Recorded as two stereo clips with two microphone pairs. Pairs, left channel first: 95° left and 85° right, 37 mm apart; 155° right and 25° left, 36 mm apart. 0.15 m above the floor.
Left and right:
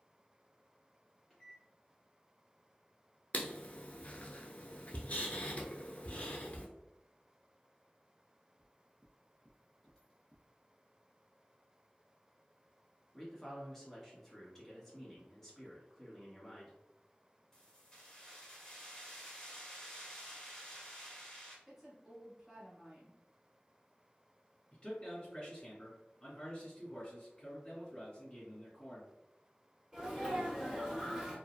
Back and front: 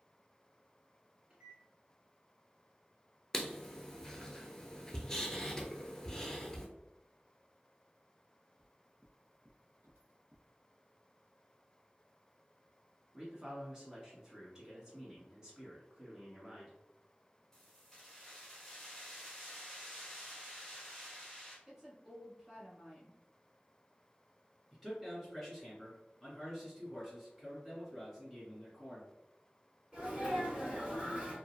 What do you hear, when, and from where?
1.3 s a microwave: 40° left, 1.0 m
3.3 s writing: 135° left, 0.5 m
8.6 s footsteps: 50° right, 0.8 m; by 10.5 s 45° left, 0.8 m
13.1 s a man speaking: 40° left, 1.1 m
17.5 s keys jangling: 130° left, 1.0 m
21.7 s a woman speaking: straight ahead, 1.1 m
24.7 s a man speaking: 110° left, 1.8 m
29.9 s a sneeze: 40° right, 1.6 m